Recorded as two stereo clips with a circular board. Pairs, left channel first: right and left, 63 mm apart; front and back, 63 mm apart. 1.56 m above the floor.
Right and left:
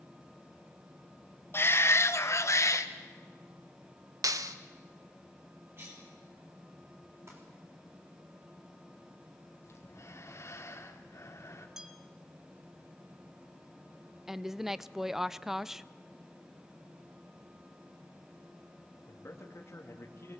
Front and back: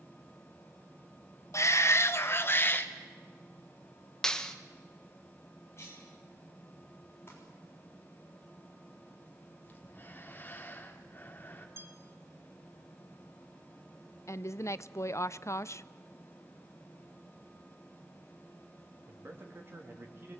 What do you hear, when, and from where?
1.5 s a shout: 40° right, 1.3 m; by 2.9 s 55° right, 1.8 m
4.2 s a clap: 80° left, 1.2 m
5.8 s a cough: 45° left, 9 m
7.3 s crumpling: 50° left, 6 m
9.6 s breathing: 55° right, 2.5 m
11.8 s a bell: 170° left, 1.7 m
14.3 s a woman speaking: 10° left, 0.6 m
19.1 s a man speaking: 130° right, 2.5 m